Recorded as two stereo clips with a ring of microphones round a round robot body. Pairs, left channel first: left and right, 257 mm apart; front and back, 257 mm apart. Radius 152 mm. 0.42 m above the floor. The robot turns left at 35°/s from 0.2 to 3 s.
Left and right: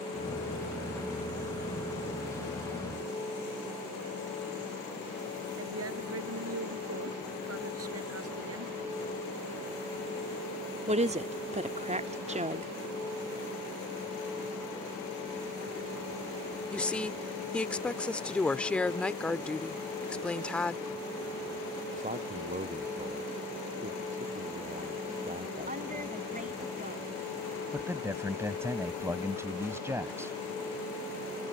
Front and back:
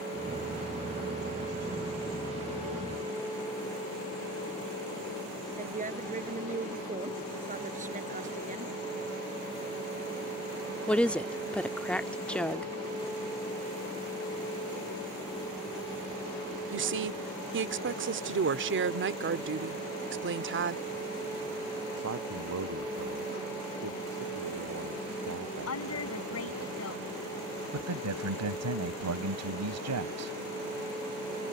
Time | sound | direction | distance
5.6 | a woman speaking | 120° right | ?
10.9 | a woman speaking | 80° right | ?
16.7 | a woman speaking | 175° left | ?
22.0 | a man speaking | 150° right | ?
25.7 | a woman speaking | 25° right | ?
27.7 | a man speaking | 170° right | ?